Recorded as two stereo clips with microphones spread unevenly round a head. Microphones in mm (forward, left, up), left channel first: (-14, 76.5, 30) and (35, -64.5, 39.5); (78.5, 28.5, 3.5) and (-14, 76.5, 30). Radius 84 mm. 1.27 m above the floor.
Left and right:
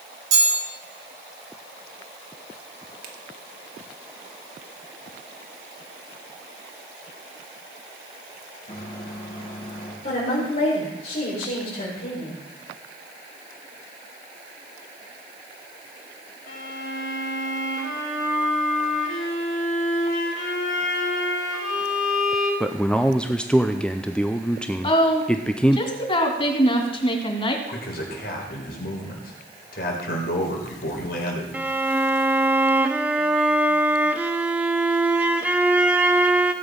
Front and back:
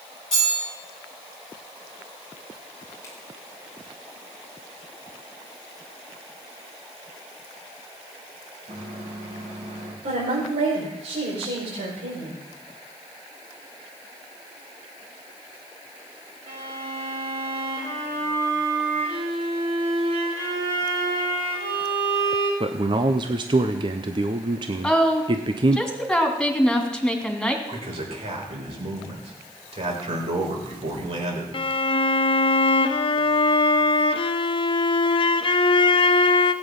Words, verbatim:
But a month later, she had changed her opinion. But when all was restored again to the old routine, oh, it became just about big enough to make a night. Quick as a cat in his movements, Tad turned over before he landed.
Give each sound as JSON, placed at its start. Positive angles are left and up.
{"t": 0.3, "sound": "a chime", "azimuth_deg": -115, "distance_m": 9.5}
{"t": 3.0, "sound": "a finger snap", "azimuth_deg": -100, "distance_m": 1.8}
{"t": 8.7, "sound": "a microwave", "azimuth_deg": 155, "distance_m": 6.0}
{"t": 10.0, "sound": "a woman speaking", "azimuth_deg": 155, "distance_m": 4.5}
{"t": 16.5, "sound": "a violin", "azimuth_deg": 140, "distance_m": 4.5}
{"t": 22.6, "sound": "a man speaking", "azimuth_deg": -175, "distance_m": 0.6}
{"t": 24.8, "sound": "a woman speaking", "azimuth_deg": 55, "distance_m": 2.5}
{"t": 27.7, "sound": "a man speaking", "azimuth_deg": 140, "distance_m": 4.0}
{"t": 31.5, "sound": "a violin", "azimuth_deg": 0, "distance_m": 0.7}